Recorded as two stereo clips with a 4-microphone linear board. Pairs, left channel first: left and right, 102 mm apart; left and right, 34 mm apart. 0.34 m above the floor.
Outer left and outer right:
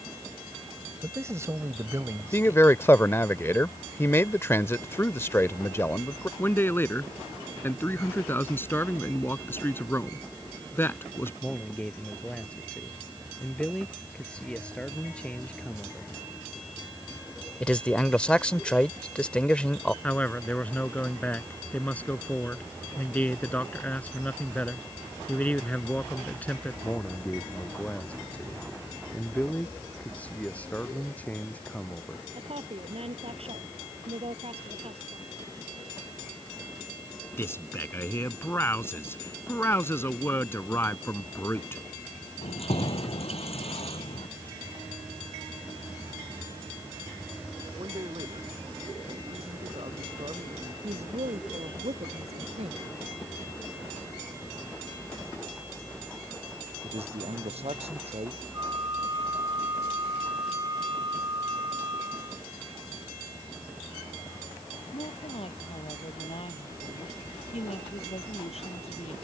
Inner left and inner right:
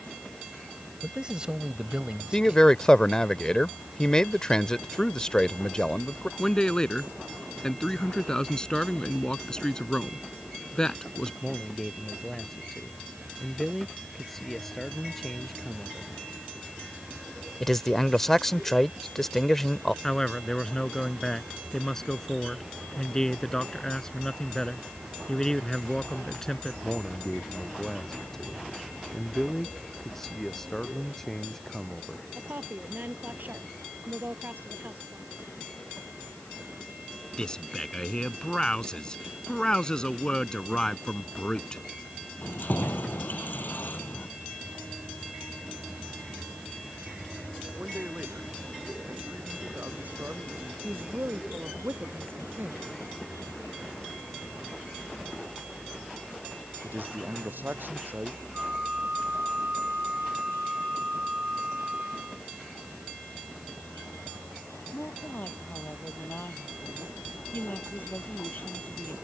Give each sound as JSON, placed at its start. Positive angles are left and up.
{"t": 1.0, "sound": "a man speaking", "side_deg": -25}
{"t": 2.3, "sound": "a man speaking", "side_deg": 20}
{"t": 6.4, "sound": "a man speaking", "side_deg": 20}
{"t": 11.4, "sound": "a man speaking", "side_deg": 10}
{"t": 17.6, "sound": "a man speaking", "side_deg": 10}
{"t": 20.0, "sound": "a man speaking", "side_deg": 15}
{"t": 26.8, "sound": "a man speaking", "side_deg": 15}
{"t": 32.3, "sound": "a woman speaking", "side_deg": -65}
{"t": 37.4, "sound": "a man speaking", "side_deg": 20}
{"t": 42.4, "sound": "keys jangling", "side_deg": 70}
{"t": 47.8, "sound": "a man speaking", "side_deg": -50}
{"t": 50.8, "sound": "a woman speaking", "side_deg": -85}
{"t": 56.8, "sound": "a man speaking", "side_deg": -70}
{"t": 58.5, "sound": "a flute", "side_deg": -35}
{"t": 64.9, "sound": "a woman speaking", "side_deg": 70}